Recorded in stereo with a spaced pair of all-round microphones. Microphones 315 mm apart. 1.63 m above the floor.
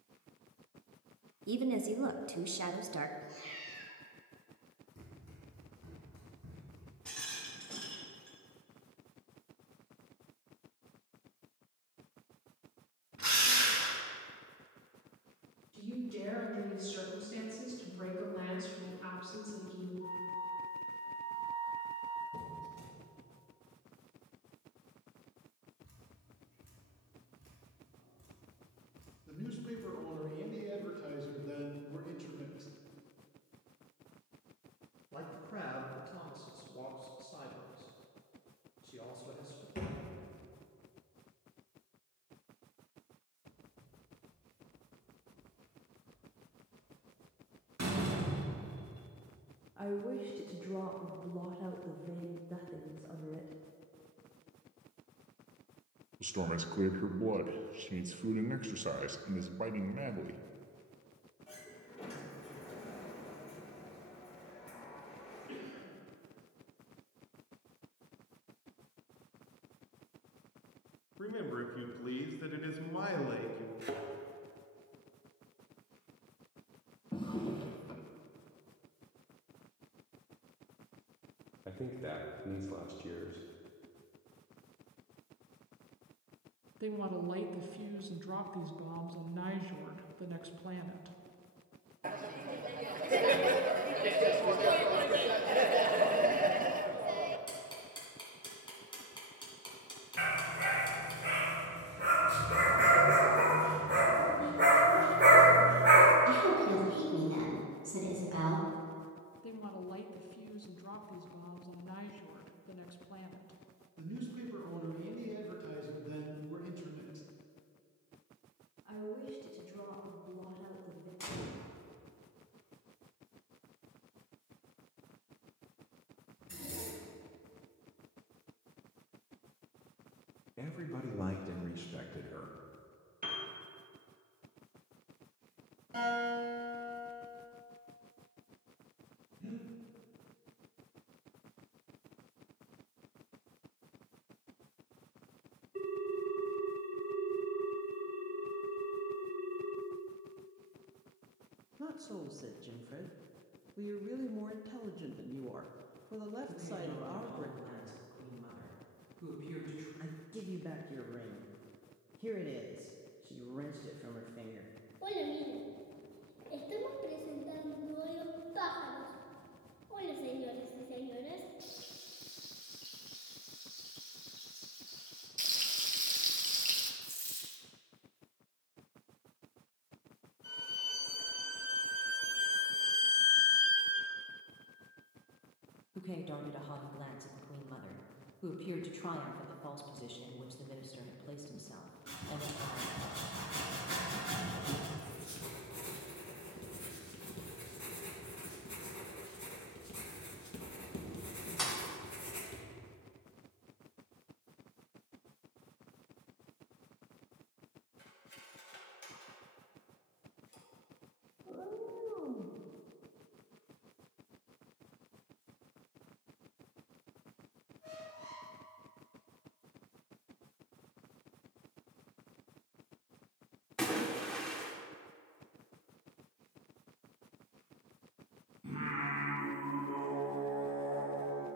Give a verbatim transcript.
Even as you look, two shadows dart. Do you dare, under these circumstances, to break a lance from the absence of you? The newspaper owner and the advertiser then were intermixed. Like the crowd, Thomas walks sideways. She also has to. I wished to drop and blot out the vain nothings under it. The storm has cleared her blood. She needs food and exercise, and is biting madly. Remember, if you please, that it is my lake. I think that in these last years, they want to light the fuse and drop these bombs on Nyjord, the next planet. Everybody liked and respected her. Not so, said Jimfred. We are really more intelligent than you are. For the left the side of our brick plans of Queen Mother, who appeared to try to give you back your ring. Here it is. She wrenched it from her finger. Hola, miren. Estamos presentando a los pájaros. Hola, señores y señoras. Bouquet darted a haughty glance at the Queen Mother, who appeared to triumph at the false position in which the minister had placed himself, and went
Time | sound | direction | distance
1.5 | a woman speaking | 60° right (ahead or behind) | 0.6 m
3.2 | a cat meowing | 45° right (ahead or behind) | 1.3 m
5.0 | running footsteps | 50° right (ahead or behind) | 4 m
7.0 | a rattle | 5° left (ahead or behind) | 1.3 m
13.2 | a drill | 60° right (ahead or behind) | 1.6 m
15.7 | a woman speaking | 40° right (ahead or behind) | 3.5 m
20.0 | a flute | 40° right (ahead or behind) | 2.5 m
22.3 | a squeak | 75° right (ahead or behind) | 2.0 m
25.8 | dripping | 85° right | 3 m
29.3 | a man speaking | centre (ahead or behind) | 2.5 m
35.1 | a man speaking | 30° left (ahead or behind) | 1.3 m
39.8 | a thud | 25° left (ahead or behind) | 3.5 m
43.5 | footsteps | 30° right (ahead or behind) | 3 m
47.8 | a door slam | 55° right (ahead or behind) | 1.3 m
49.8 | a woman speaking | 5° right (ahead or behind) | 0.8 m
56.2 | a man speaking | 25° right (ahead or behind) | 0.5 m
61.5 | a sliding door | 20° left (ahead or behind) | 2 m
65.5 | a cough | 20° right (ahead or behind) | 2 m
71.2 | a man speaking | 50° left (ahead or behind) | 0.8 m
73.8 | a thud | 35° right (ahead or behind) | 1.0 m
77.1 | a drawer | 15° left (ahead or behind) | 0.7 m
81.7 | a man speaking | 10° right (ahead or behind) | 0.8 m
86.8 | a woman speaking | 45° right (ahead or behind) | 0.7 m
92.0 | laughter | 25° right (ahead or behind) | 0.6 m
97.5 | ticking | 15° left (ahead or behind) | 2.5 m
100.2 | a dog barking | 35° right (ahead or behind) | 1.6 m
106.2 | a woman speaking | 50° right (ahead or behind) | 1.8 m
109.4 | a woman speaking | 50° left (ahead or behind) | 0.8 m
114.0 | a man speaking | 70° right (ahead or behind) | 1.7 m
118.8 | a woman speaking | 85° right | 1.5 m
121.2 | a gunshot | 80° left | 1.2 m
126.4 | a zipper | 50° left (ahead or behind) | 2 m
130.6 | a man speaking | 10° left (ahead or behind) | 0.8 m
133.2 | a piano | 25° right (ahead or behind) | 1.5 m
135.9 | a guitar | 30° right (ahead or behind) | 4 m
139.4 | breathing | 30° right (ahead or behind) | 2.5 m
145.8 | a ringtone | 25° right (ahead or behind) | 0.8 m
151.8 | a woman speaking | 10° right (ahead or behind) | 0.7 m
156.5 | a woman speaking | 80° right | 1.8 m
160.0 | a man speaking | 5° right (ahead or behind) | 0.6 m
165.0 | a child speaking | 30° left (ahead or behind) | 1.2 m
171.6 | frying | 15° right (ahead or behind) | 1.9 m
175.4 | frying | 25° right (ahead or behind) | 0.9 m
177.0 | a dropped coin | 10° left (ahead or behind) | 1.7 m
180.4 | a violin | 10° left (ahead or behind) | 3.5 m
185.9 | a woman speaking | 20° left (ahead or behind) | 1.2 m
192.1 | sawing | 40° right (ahead or behind) | 2 m
195.0 | writing | 60° left (ahead or behind) | 1.5 m
201.6 | a thud | centre (ahead or behind) | 1.4 m
208.0 | cutlery clinking | 35° left (ahead or behind) | 2 m
211.4 | a cat meowing | 5° right (ahead or behind) | 1.1 m
217.8 | a squeak | 35° left (ahead or behind) | 4 m
223.8 | a splash | centre (ahead or behind) | 1.4 m
228.6 | singing | 20° right (ahead or behind) | 2 m